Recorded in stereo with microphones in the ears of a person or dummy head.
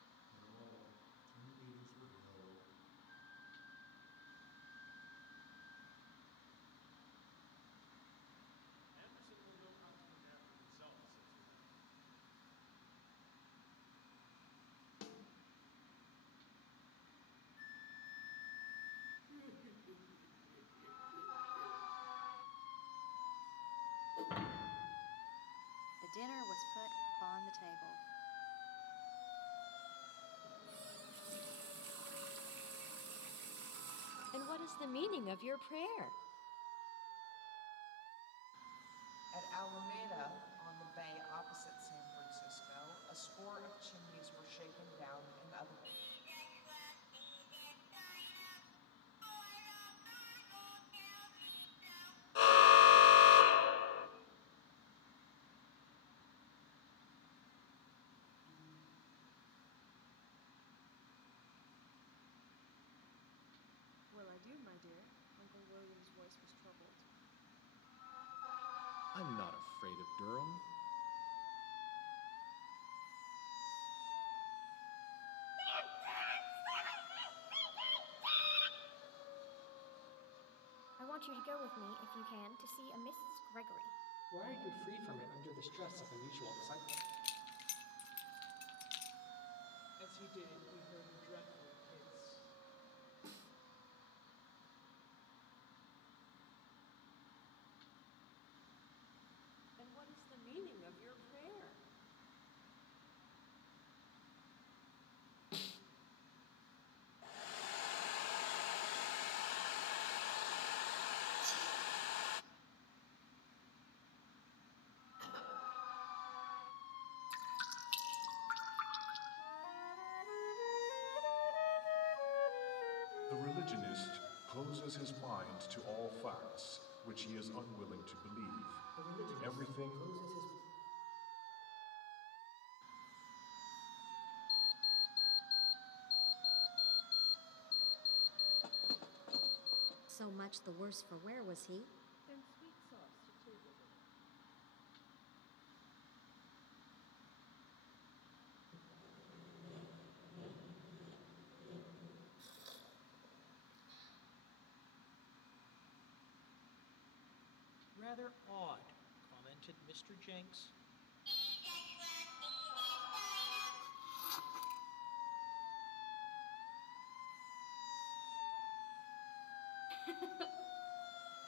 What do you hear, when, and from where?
0.3 s a man speaking: 85° right, 6 m
3.1 s a flute: 75° right (ahead or behind), 5.5 m
8.9 s a man speaking: 85° right, 3.5 m
15.0 s a snare drum: 85° left, 1.8 m
17.6 s a flute: 50° left (ahead or behind), 0.7 m
19.3 s laughter: 85° right, 2.5 m
24.2 s breaking glass: 5° right (ahead or behind), 3.5 m
26.0 s a woman speaking: 55° left (ahead or behind), 0.7 m
30.4 s a running tap: 55° right (ahead or behind), 1.6 m
34.3 s a woman speaking: 45° left (ahead or behind), 0.6 m
39.3 s a woman speaking: 10° left (ahead or behind), 6.5 m
45.8 s singing: 5° right (ahead or behind), 2 m
52.4 s a car horn: 70° left (ahead or behind), 2 m
58.5 s a piano: 10° left (ahead or behind), 9 m
64.1 s a woman speaking: 65° right (ahead or behind), 0.8 m
69.1 s a man speaking: 30° left (ahead or behind), 0.7 m
75.6 s a scream: 5° right (ahead or behind), 3 m
81.0 s a woman speaking: 20° left (ahead or behind), 1.3 m
84.3 s a man speaking: centre (ahead or behind), 4 m
86.9 s keys jangling: 65° left (ahead or behind), 1.2 m
90.0 s a woman speaking: 10° left (ahead or behind), 5 m
93.2 s a snare drum: 60° right (ahead or behind), 1.1 m
99.8 s a woman speaking: 20° left (ahead or behind), 3 m
105.5 s a snare drum: 45° left (ahead or behind), 1.3 m
107.2 s a hair dryer: 50° left (ahead or behind), 0.6 m
111.4 s a sneeze: 80° right, 8 m
115.2 s a cough: 85° right, 6.5 m
117.3 s dripping: centre (ahead or behind), 7.5 m
119.4 s a flute: 50° left (ahead or behind), 1.1 m
123.3 s a man speaking: 15° left (ahead or behind), 4.5 m
129.0 s a man speaking: 50° right (ahead or behind), 4 m
134.5 s an alarm clock: 55° left (ahead or behind), 1.1 m
140.1 s a woman speaking: 50° right (ahead or behind), 0.7 m
142.3 s a woman speaking: 70° left (ahead or behind), 1.4 m
148.7 s sawing: 25° right (ahead or behind), 3.5 m
152.4 s a gasp: 55° right (ahead or behind), 4 m
157.9 s a man speaking: 60° left (ahead or behind), 1.4 m
161.2 s singing: 20° right (ahead or behind), 5 m
163.8 s a zipper: 80° left, 3 m
169.9 s laughter: 5° left (ahead or behind), 1.8 m